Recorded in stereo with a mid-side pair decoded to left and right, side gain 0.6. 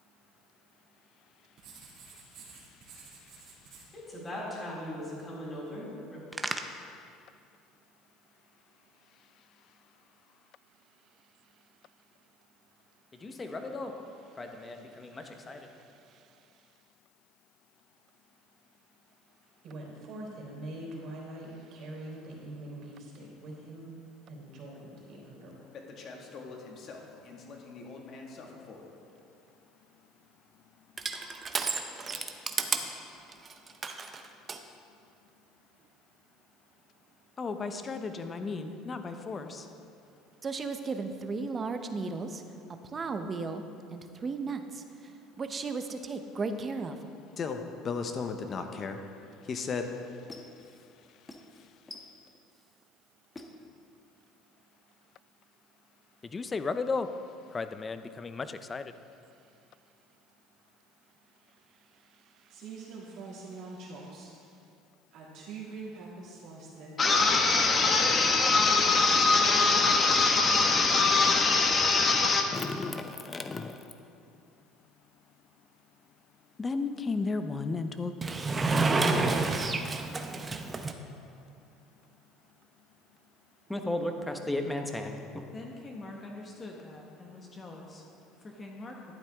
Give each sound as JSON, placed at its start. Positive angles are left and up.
{"t": 1.6, "sound": "writing", "azimuth_deg": -60, "distance_m": 2.5}
{"t": 3.9, "sound": "a woman speaking", "azimuth_deg": 20, "distance_m": 4.0}
{"t": 6.3, "sound": "a crack", "azimuth_deg": -10, "distance_m": 0.6}
{"t": 13.1, "sound": "a man speaking", "azimuth_deg": 20, "distance_m": 1.2}
{"t": 19.6, "sound": "a woman speaking", "azimuth_deg": -60, "distance_m": 3.5}
{"t": 25.7, "sound": "a man speaking", "azimuth_deg": 45, "distance_m": 1.8}
{"t": 31.0, "sound": "crushing", "azimuth_deg": -35, "distance_m": 0.7}
{"t": 37.4, "sound": "a woman speaking", "azimuth_deg": 25, "distance_m": 0.8}
{"t": 40.4, "sound": "a woman speaking", "azimuth_deg": -35, "distance_m": 0.8}
{"t": 47.4, "sound": "a man speaking", "azimuth_deg": 35, "distance_m": 0.8}
{"t": 50.3, "sound": "a squeak", "azimuth_deg": 15, "distance_m": 1.1}
{"t": 56.2, "sound": "a man speaking", "azimuth_deg": 20, "distance_m": 0.5}
{"t": 62.5, "sound": "a woman speaking", "azimuth_deg": -70, "distance_m": 2.5}
{"t": 67.0, "sound": "a scream", "azimuth_deg": 30, "distance_m": 1.4}
{"t": 72.5, "sound": "dripping", "azimuth_deg": 20, "distance_m": 0.6}
{"t": 76.6, "sound": "a woman speaking", "azimuth_deg": 20, "distance_m": 0.6}
{"t": 78.2, "sound": "a sliding door", "azimuth_deg": -25, "distance_m": 0.6}
{"t": 83.7, "sound": "a man speaking", "azimuth_deg": 5, "distance_m": 1.0}
{"t": 85.5, "sound": "a woman speaking", "azimuth_deg": 25, "distance_m": 1.1}